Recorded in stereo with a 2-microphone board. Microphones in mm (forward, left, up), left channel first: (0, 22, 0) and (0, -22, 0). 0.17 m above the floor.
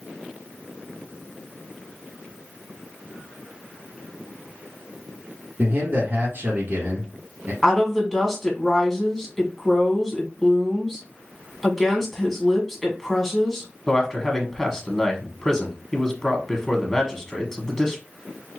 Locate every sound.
5.6 s a man speaking: 45° right (ahead or behind), 1.6 m
7.6 s a woman speaking: 5° left (ahead or behind), 1.3 m
13.9 s a man speaking: 10° left (ahead or behind), 1.1 m